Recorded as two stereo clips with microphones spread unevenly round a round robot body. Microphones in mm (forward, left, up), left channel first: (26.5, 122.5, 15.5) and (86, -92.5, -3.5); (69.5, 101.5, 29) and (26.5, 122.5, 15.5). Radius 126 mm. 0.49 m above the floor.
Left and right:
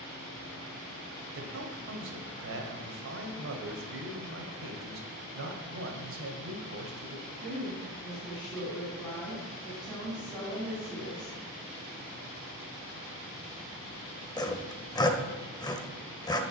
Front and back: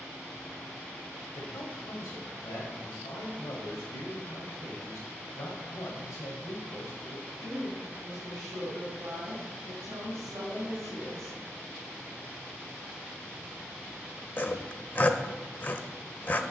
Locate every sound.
1.4 s a man speaking: 60° right, 1.9 m
7.4 s a woman speaking: 160° right, 3 m
14.4 s sawing: 30° left, 1.0 m